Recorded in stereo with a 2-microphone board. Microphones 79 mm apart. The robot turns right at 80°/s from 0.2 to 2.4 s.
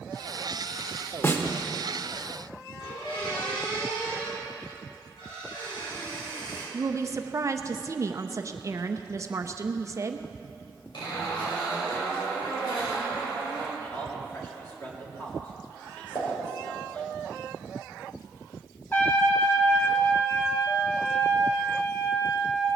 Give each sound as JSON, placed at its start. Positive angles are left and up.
{"t": 1.2, "sound": "a snare drum", "side_deg": 30, "distance_m": 1.2}
{"t": 2.8, "sound": "a squeak", "side_deg": 85, "distance_m": 6.5}
{"t": 6.7, "sound": "a woman speaking", "side_deg": -40, "distance_m": 0.6}
{"t": 10.9, "sound": "a zipper", "side_deg": 80, "distance_m": 6.5}
{"t": 13.8, "sound": "a man speaking", "side_deg": 25, "distance_m": 3.0}
{"t": 16.1, "sound": "a pop", "side_deg": 80, "distance_m": 5.5}
{"t": 18.9, "sound": "a trumpet", "side_deg": 25, "distance_m": 3.5}